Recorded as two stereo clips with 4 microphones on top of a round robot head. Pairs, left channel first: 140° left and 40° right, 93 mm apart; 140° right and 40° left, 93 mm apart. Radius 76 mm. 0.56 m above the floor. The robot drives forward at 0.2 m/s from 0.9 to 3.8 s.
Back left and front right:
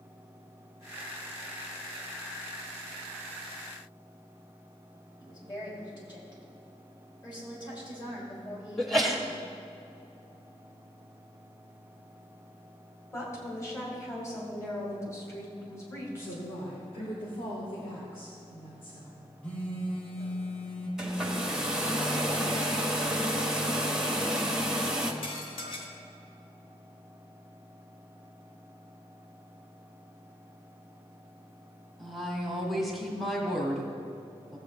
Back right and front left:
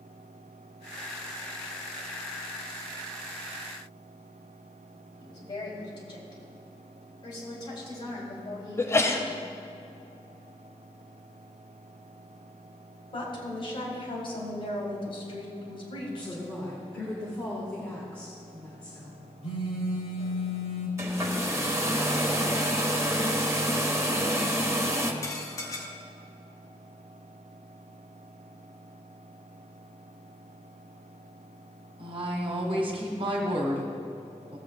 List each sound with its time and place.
5.2 s a woman speaking: straight behind, 4 m
8.8 s a sneeze: 130° right, 0.8 m
13.1 s a woman speaking: 165° right, 2.5 m
16.1 s a woman speaking: 145° left, 2 m
19.4 s a phone buzzing: 150° right, 3.5 m
21.0 s a hair dryer: 35° left, 1.3 m
25.2 s dishes clattering: 165° left, 1.6 m
32.0 s a woman speaking: 45° left, 1.6 m